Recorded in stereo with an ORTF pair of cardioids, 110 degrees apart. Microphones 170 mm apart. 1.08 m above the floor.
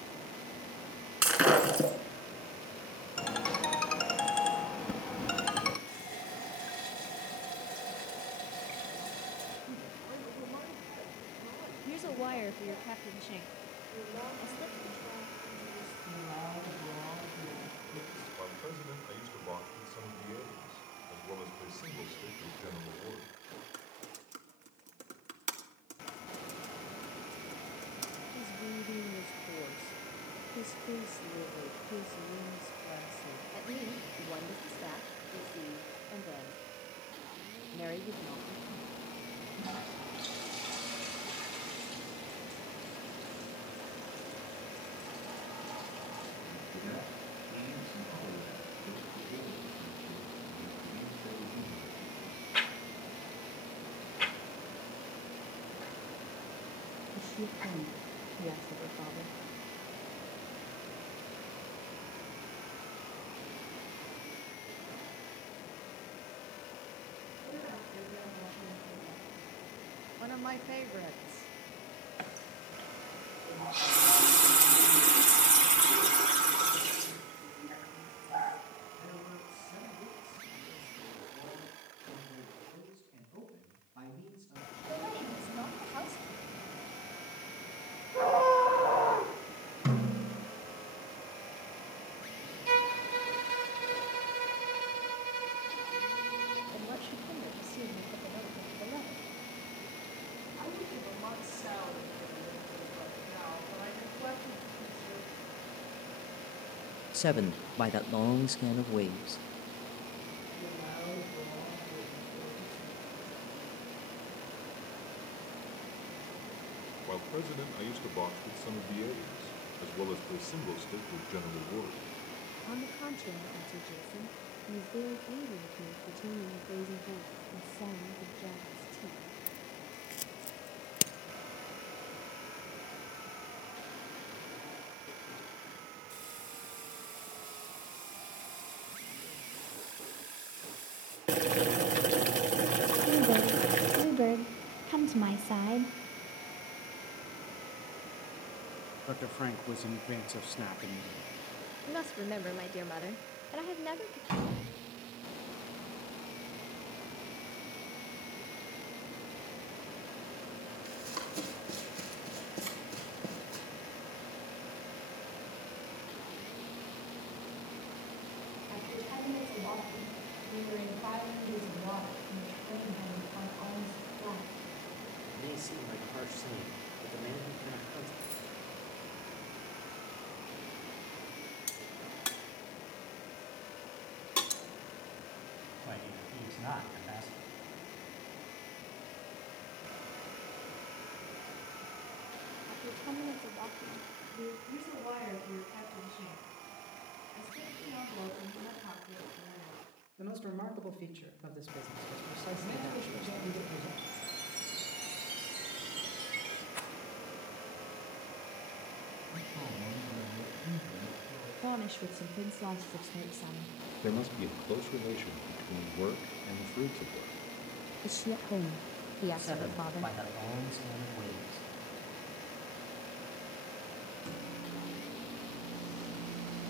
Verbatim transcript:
Here's a wire for your Captain Shank. A slip control. While president, I used to walk with some of the aides, as well as play single stick with General Ward. His breathing was hoarse, his face livid, his limbs flaccid. At noon, one was dispatched, received, and then Mary would not return. Is she at home? He asked of her father. One of my favorites. Seven by that long scan of waves. While president, I used to box with some of the aides, as well as play single stick with General Ward. On the contrary, answered Jason, he was very angry with me for tuning a crazy horse and selling the giant's teeth. Come to my side. Doctor Frank was in advance of snapping me. You must remember, my dear mother, that I have never... After ten minutes of walking, we were in five meters of water, and the train had become almost flat. It may seem like a harsh saying, but the man who cannot contemplate. But he is not a master. After ten minutes of walking, here's a wire for your Captain Shank. I slipped the envelope into my pocket and went out. The most remarkable feature of this business was precisely that which was to be the result. Garnish with some thin slices of snake salmon. There must be a close relation between work and the fruits of work. Is she at home? He asked her father. By that long scan of waves.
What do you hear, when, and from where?
1.2 s breaking glass: 10° right, 4 m
3.2 s a ringtone: 5° left, 0.9 m
5.9 s a running tap: 60° right, 4.5 m
9.7 s a man speaking: 60° right, 1.7 m
11.8 s a woman speaking: 45° left, 0.6 m
13.9 s a woman speaking: 30° right, 4.5 m
16.1 s a woman speaking: 25° right, 7 m
18.4 s a man speaking: 25° right, 4 m
23.7 s typing on a keyboard: 45° right, 1.4 m
28.4 s a woman speaking: 50° left, 0.7 m
33.5 s a woman speaking: straight ahead, 1.3 m
39.6 s a toilet flushing: 35° right, 8.5 m
46.5 s a man speaking: 60° right, 9.5 m
52.5 s a whoosh: straight ahead, 1.7 m
57.1 s a woman speaking: 20° right, 1.4 m
67.4 s a woman speaking: 50° right, 9.5 m
70.2 s a woman speaking: 65° right, 0.8 m
72.2 s a running tap: 50° right, 2.0 m
78.9 s a man speaking: 55° right, 10 m
84.9 s a woman speaking: 20° right, 4.5 m
88.1 s a scream: 65° right, 5 m
89.8 s a snare drum: 20° right, 5 m
92.7 s a violin: 60° right, 3.5 m
96.7 s a woman speaking: 40° right, 2.5 m
100.6 s a woman speaking: 45° right, 8.5 m
107.1 s a man speaking: 60° left, 0.6 m
110.6 s a woman speaking: 65° right, 6 m
117.1 s a man speaking: 35° left, 1.1 m
122.7 s a woman speaking: 20° left, 0.6 m
129.5 s scissors: 50° left, 0.5 m
136.1 s frying: 55° right, 4.5 m
141.3 s boiling: 50° right, 0.8 m
143.1 s a woman speaking: 45° right, 1.2 m
149.1 s a man speaking: 30° left, 0.7 m
151.9 s a woman speaking: 5° left, 0.6 m
154.3 s a door slam: 60° right, 6 m
160.8 s running footsteps: 65° right, 3.5 m
162.6 s a thud: 40° right, 4.5 m
168.7 s a woman speaking: 30° right, 7.5 m
175.3 s a man speaking: 20° right, 3 m
178.2 s a bicycle bell: 20° right, 7.5 m
181.7 s a crack: 5° left, 2.0 m
185.8 s a man speaking: 25° right, 7 m
192.7 s a woman speaking: 40° right, 2.5 m
194.7 s a woman speaking: 65° right, 8 m
200.2 s a man speaking: 60° right, 4 m
202.6 s a man speaking: 55° right, 4.5 m
204.0 s a chime: 50° right, 2 m
206.7 s a rattle: 10° right, 2.5 m
209.3 s a man speaking: 20° right, 7 m
211.6 s a woman speaking: 35° right, 1.3 m
214.0 s a man speaking: 65° left, 1.0 m
218.0 s a woman speaking: 20° left, 0.6 m
219.4 s a man speaking: 10° right, 3 m
224.2 s a microwave: 45° right, 8.5 m